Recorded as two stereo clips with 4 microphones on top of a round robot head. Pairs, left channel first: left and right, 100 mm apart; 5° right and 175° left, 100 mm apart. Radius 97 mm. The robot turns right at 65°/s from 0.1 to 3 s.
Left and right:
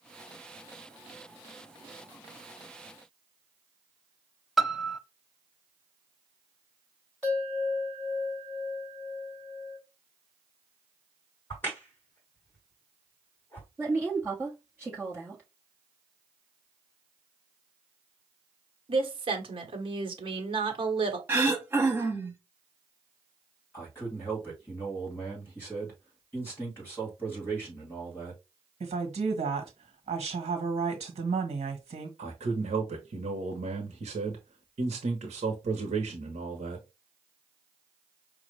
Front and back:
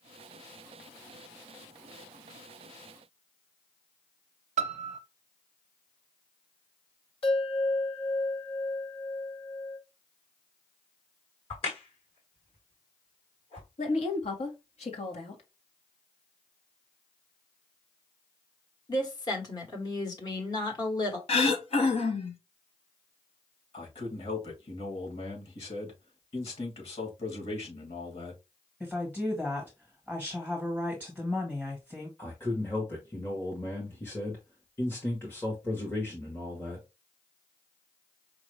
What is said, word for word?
"Let me in, Papa," she called out. This sentiment amused me not a little. "I couldn't help it, you know, old man," he said. "Instinct of self-preservation and all that." "If I do that, I shall have a right to the money, I think." "I couldn't help it, you know, old man," he said. "Instinct of self-preservation and all that."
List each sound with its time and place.
4.6 s a piano: straight behind, 0.5 m
7.2 s a bell: 5° left, 1.5 m
11.5 s a crack: 10° left, 1.4 m
13.8 s a woman speaking: 20° right, 1.4 m
18.9 s a woman speaking: 55° right, 1.3 m
21.3 s throat clearing: 20° right, 0.8 m
23.7 s a man speaking: 15° left, 2.5 m
28.8 s a woman speaking: 80° right, 1.4 m
32.2 s a man speaking: 75° right, 0.9 m